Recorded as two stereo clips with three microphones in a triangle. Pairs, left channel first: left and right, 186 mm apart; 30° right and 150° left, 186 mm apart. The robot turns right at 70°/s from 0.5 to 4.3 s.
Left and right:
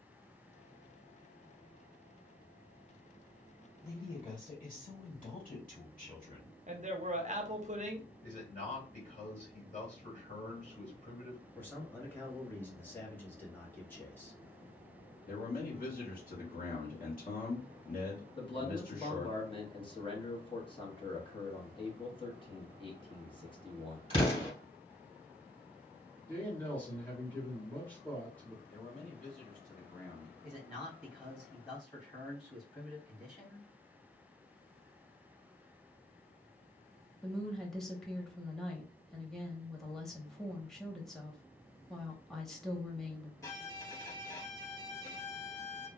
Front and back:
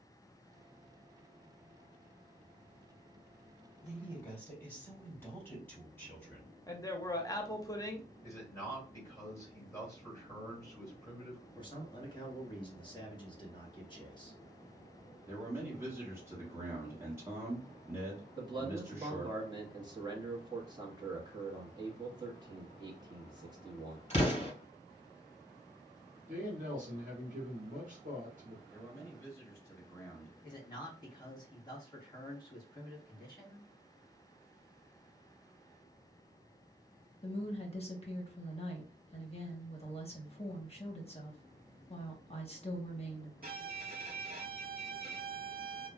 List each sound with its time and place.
3.8 s a woman speaking: 15° left, 2 m; by 6.5 s 45° left, 2 m
6.7 s a man speaking: 90° right, 0.6 m
8.2 s a man speaking: 40° left, 2.0 m
11.6 s a man speaking: 15° left, 1.1 m
15.3 s a man speaking: 80° left, 1.2 m
18.4 s a man speaking: 115° left, 0.9 m
24.1 s an explosion: 30° left, 2 m
26.3 s a man speaking: 165° left, 1.1 m
28.7 s a man speaking: 45° left, 2 m
30.4 s a man speaking: 30° left, 1.6 m
37.2 s a woman speaking: 5° left, 0.9 m
43.4 s a violin: 155° left, 0.7 m